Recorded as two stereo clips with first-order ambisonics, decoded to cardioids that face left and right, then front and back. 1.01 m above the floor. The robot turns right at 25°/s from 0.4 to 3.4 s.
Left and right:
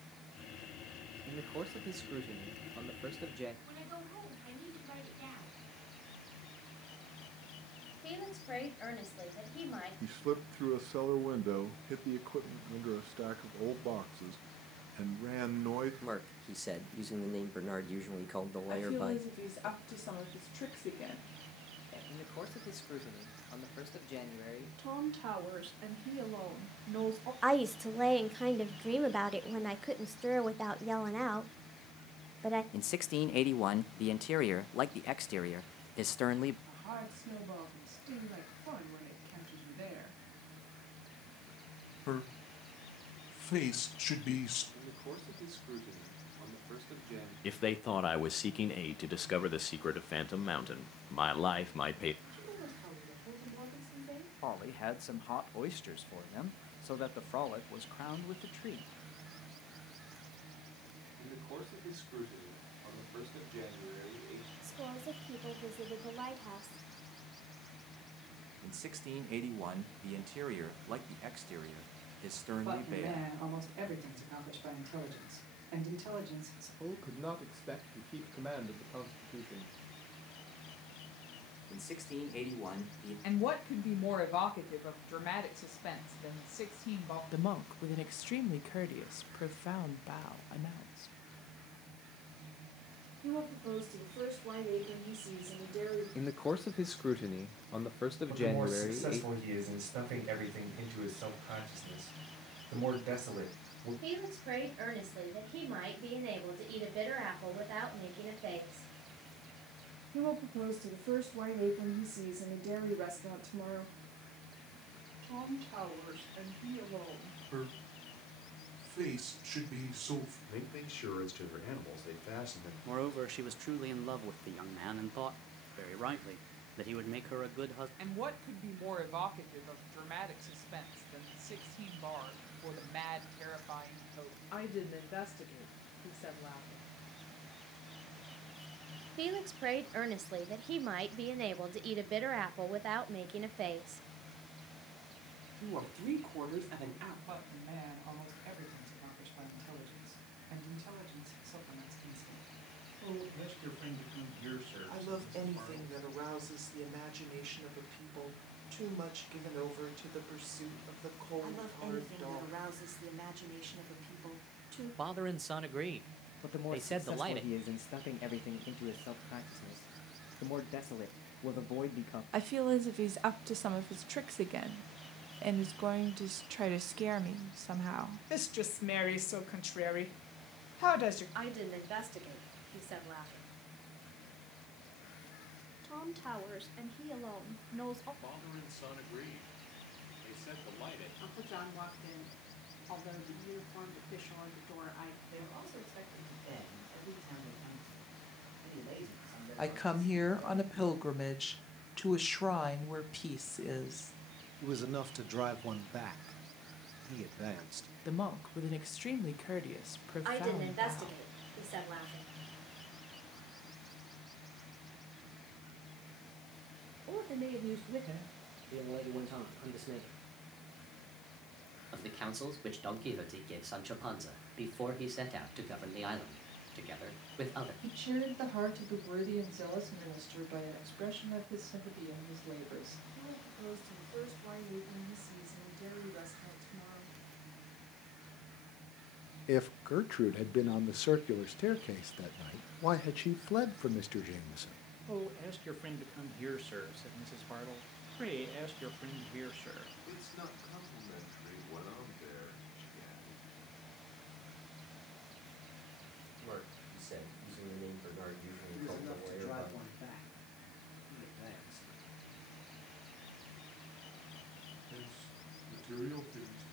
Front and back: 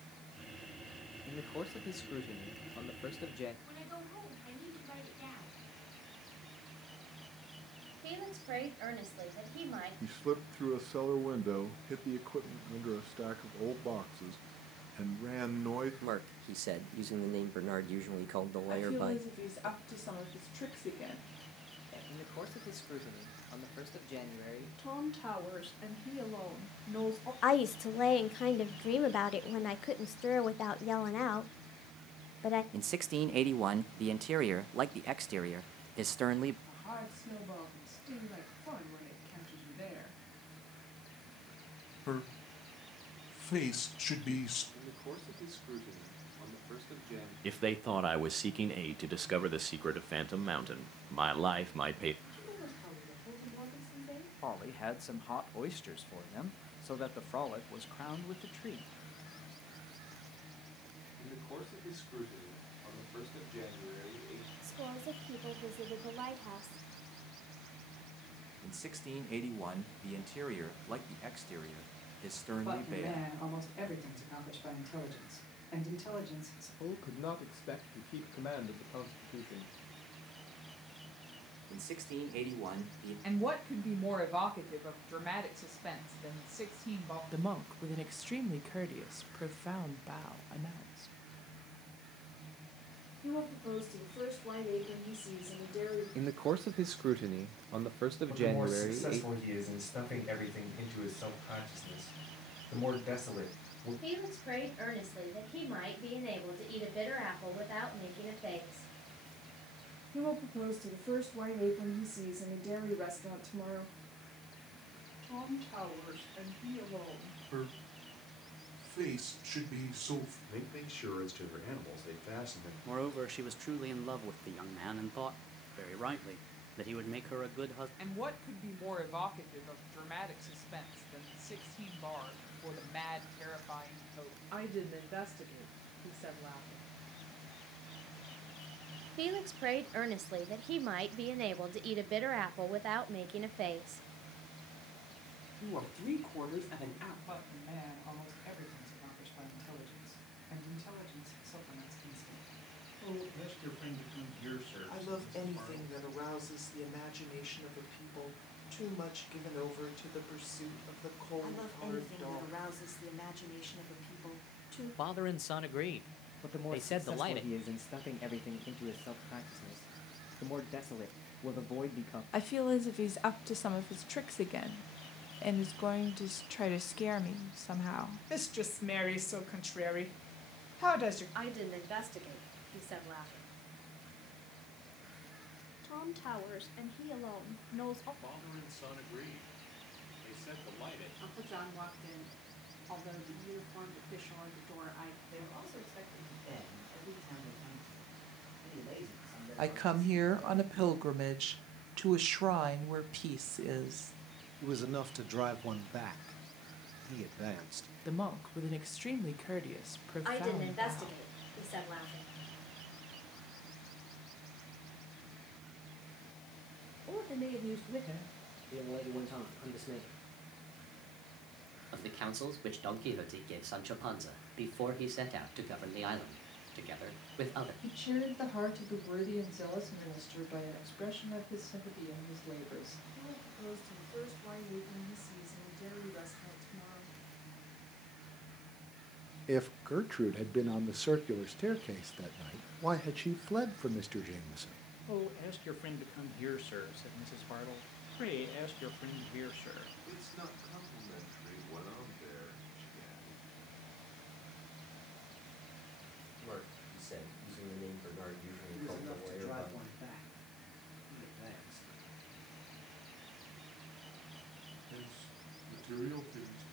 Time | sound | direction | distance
1.3 | a man speaking | 70° right | 0.7 m
3.6 | a woman speaking | 65° right | 6.5 m
8.0 | a woman speaking | 165° left | 2 m
10.0 | a man speaking | 115° right | 0.8 m
16.0 | a man speaking | 175° right | 0.7 m
18.7 | a woman speaking | 55° left | 1.8 m
22.1 | a man speaking | 50° left | 1.4 m
24.8 | a woman speaking | 75° right | 1.8 m
27.4 | a woman speaking | 10° right | 0.6 m
32.7 | a man speaking | 125° left | 0.5 m
36.7 | a woman speaking | 80° right | 5.5 m
42.1 | a man speaking | 55° left | 1.0 m
44.7 | a man speaking | 125° right | 2.5 m
47.4 | a man speaking | 130° left | 0.5 m
52.2 | a woman speaking | 60° right | 3.5 m
54.4 | a man speaking | 60° left | 0.6 m
61.2 | a man speaking | 75° right | 6 m
64.6 | a woman speaking | 140° right | 1.3 m
68.6 | a man speaking | 105° right | 1.0 m
72.6 | a man speaking | 70° right | 6 m
76.8 | a man speaking | 10° right | 0.9 m
81.7 | a man speaking | 160° left | 1.9 m
83.2 | a woman speaking | 95° left | 1.1 m
87.3 | a woman speaking | 90° left | 0.5 m
93.2 | a woman speaking | 60° right | 2.5 m
96.2 | a man speaking | 160° left | 0.5 m
98.3 | a man speaking | 65° right | 5.5 m
104.0 | a woman speaking | 90° right | 3.5 m
110.1 | a woman speaking | 90° right | 1.6 m
115.2 | a woman speaking | 90° right | 4.5 m
117.5 | a man speaking | 135° right | 2 m
120.5 | a man speaking | 60° left | 3 m
122.8 | a man speaking | 115° right | 0.6 m
128.0 | a woman speaking | 80° right | 1.1 m
134.5 | a woman speaking | 130° left | 1.1 m
139.2 | a woman speaking | 135° right | 0.7 m
145.6 | a woman speaking | 65° right | 3 m
147.2 | a man speaking | 70° right | 5.5 m
153.0 | a man speaking | 75° right | 5.5 m
154.9 | a woman speaking | 55° right | 3 m
161.4 | a woman speaking | 60° right | 2 m
165.0 | a man speaking | 25° right | 0.5 m
166.4 | a man speaking | 65° left | 0.6 m
172.3 | a woman speaking | 50° right | 0.7 m
178.3 | a woman speaking | 70° left | 1.2 m
181.3 | a woman speaking | 125° right | 1.6 m
185.8 | a woman speaking | 5° right | 1.2 m
188.2 | a man speaking | 65° left | 2.5 m
191.2 | a woman speaking | 110° left | 3 m
195.3 | a man speaking | 110° right | 4 m
199.6 | a woman speaking | 165° left | 0.9 m
204.6 | a man speaking | 140° right | 0.7 m
208.1 | a woman speaking | 65° left | 0.8 m
210.2 | a woman speaking | 75° right | 3 m
217.1 | a man speaking | 90° right | 1.3 m
221.9 | a man speaking | 160° right | 1.8 m
227.8 | a woman speaking | 70° right | 5 m
233.2 | a woman speaking | 95° right | 5 m
239.5 | a man speaking | 95° left | 0.6 m
245.1 | a man speaking | 15° right | 1.2 m
250.1 | a man speaking | 105° left | 3.5 m
256.4 | a man speaking | 80° right | 6 m
258.7 | a man speaking | 65° left | 3 m
264.9 | a man speaking | 160° right | 2 m